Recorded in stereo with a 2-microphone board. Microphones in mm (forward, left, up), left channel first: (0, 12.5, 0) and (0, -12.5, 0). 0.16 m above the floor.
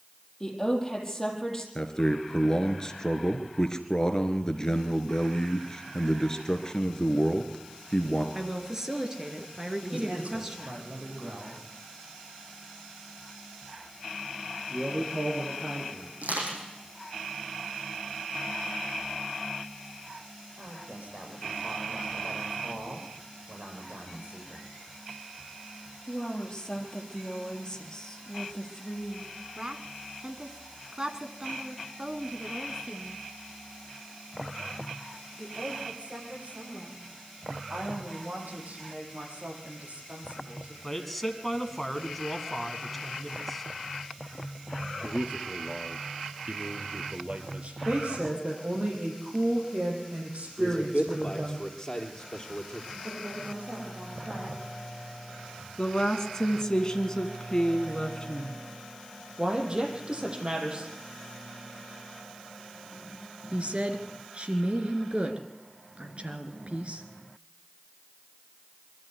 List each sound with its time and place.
0.4 s a woman speaking: 15° left (ahead or behind), 5 m
1.8 s a man speaking: 20° left (ahead or behind), 1.9 m
8.3 s a woman speaking: 15° right (ahead or behind), 3 m
9.8 s a man speaking: 55° right (ahead or behind), 6.5 m
14.7 s a man speaking: 65° right (ahead or behind), 4.5 m
16.2 s crushing: 80° right, 6 m
20.6 s a man speaking: 70° right (ahead or behind), 7.5 m
26.0 s a woman speaking: 30° left (ahead or behind), 3.5 m
29.6 s a woman speaking: 30° right (ahead or behind), 1.2 m
35.4 s a woman speaking: 80° right, 9.5 m
37.7 s a woman speaking: 75° right (ahead or behind), 6 m
40.8 s a man speaking: centre (ahead or behind), 1.7 m
45.0 s a man speaking: 55° right (ahead or behind), 2.5 m
47.9 s a woman speaking: 60° right (ahead or behind), 4.5 m
50.6 s a man speaking: 20° left (ahead or behind), 3.5 m
52.9 s a woman speaking: 50° right (ahead or behind), 8 m
55.8 s a woman speaking: 25° left (ahead or behind), 1.3 m
59.4 s a woman speaking: 30° right (ahead or behind), 4.5 m
63.5 s a woman speaking: 50° right (ahead or behind), 2.5 m